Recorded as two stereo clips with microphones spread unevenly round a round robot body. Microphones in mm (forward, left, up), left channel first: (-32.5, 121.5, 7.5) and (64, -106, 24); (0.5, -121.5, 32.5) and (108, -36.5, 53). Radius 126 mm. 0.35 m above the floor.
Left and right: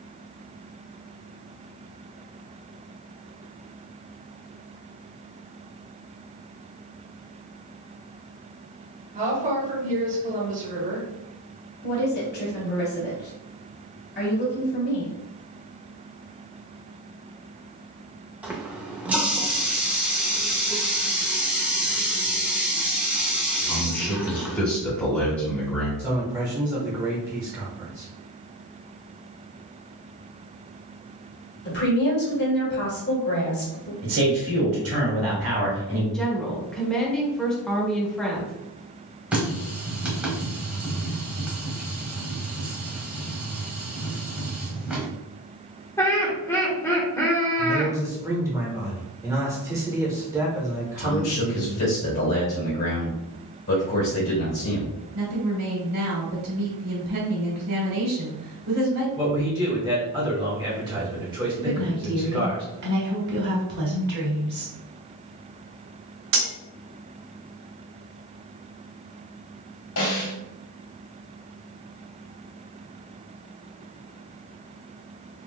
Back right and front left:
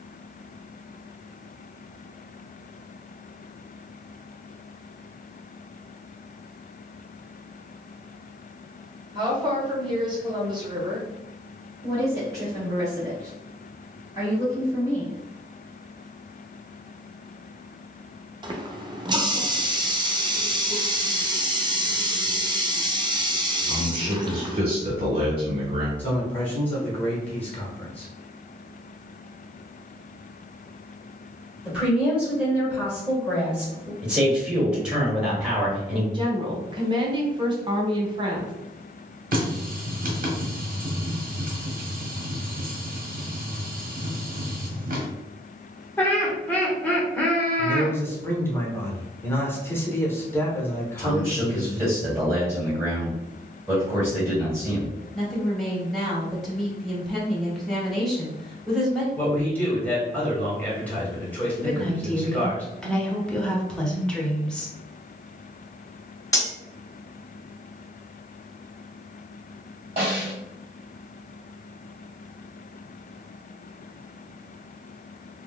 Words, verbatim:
How far from here is Columbus River? What is it, Trifon Borisovich? Are you looking for me? Um, shook his fist at the lads in the ground. Some impressions of the Great Peace Conference. The premiums within their possible grasp. It saved fuel to turn without power. Any general commanding First Army in France. There was a spring to my body, an elasticity of step as I... Tom shook his fist at the lads on the ground, but of course they did not see him. Nothing remained now but to meet the impending examination with as many... What would he do with that other long advertisement of choice liquors and dearie, cigars? And I hope you'll have pleasant dreams.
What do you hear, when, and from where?
9.2 s a woman speaking: 15° right, 1.5 m
11.8 s a woman speaking: 105° left, 1.6 m
18.4 s a running tap: 20° left, 0.6 m
23.6 s a man speaking: 40° left, 1.0 m
26.0 s a man speaking: 130° right, 1.1 m
31.6 s a woman speaking: 130° left, 1.4 m
34.0 s a man speaking: 50° right, 2.0 m
36.1 s a woman speaking: 40° left, 0.9 m
39.3 s a running tap: 20° left, 1.0 m
46.0 s laughter: 170° left, 0.9 m
47.6 s a man speaking: 140° right, 0.9 m
51.0 s a man speaking: 120° left, 1.8 m
55.1 s a woman speaking: 55° right, 1.8 m
59.2 s a man speaking: 115° right, 1.5 m
61.6 s a woman speaking: 75° right, 1.2 m
66.3 s cutlery clinking: 75° right, 1.8 m
70.0 s a snare drum: 90° left, 1.8 m